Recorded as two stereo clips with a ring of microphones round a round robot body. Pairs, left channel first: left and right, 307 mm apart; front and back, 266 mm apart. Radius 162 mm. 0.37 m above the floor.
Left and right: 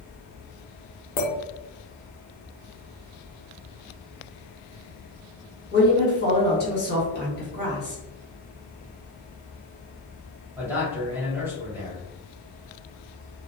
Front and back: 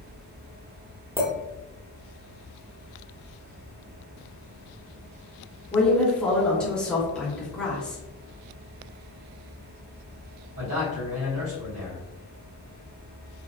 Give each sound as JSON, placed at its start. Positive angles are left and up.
{"t": 1.2, "sound": "a clink", "azimuth_deg": 125, "distance_m": 1.0}
{"t": 5.7, "sound": "a woman speaking", "azimuth_deg": 85, "distance_m": 1.6}
{"t": 10.6, "sound": "a man speaking", "azimuth_deg": -170, "distance_m": 1.9}